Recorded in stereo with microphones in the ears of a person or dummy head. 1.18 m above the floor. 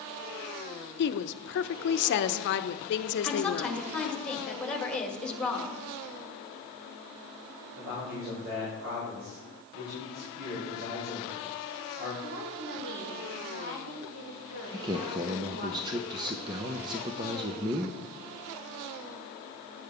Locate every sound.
1.0 s a woman speaking: 60° left (ahead or behind), 0.6 m
3.2 s a woman speaking: 5° left (ahead or behind), 2 m
7.8 s a man speaking: 70° right (ahead or behind), 5.5 m
12.2 s a woman speaking: 60° right (ahead or behind), 3 m
14.7 s a man speaking: 20° right (ahead or behind), 0.6 m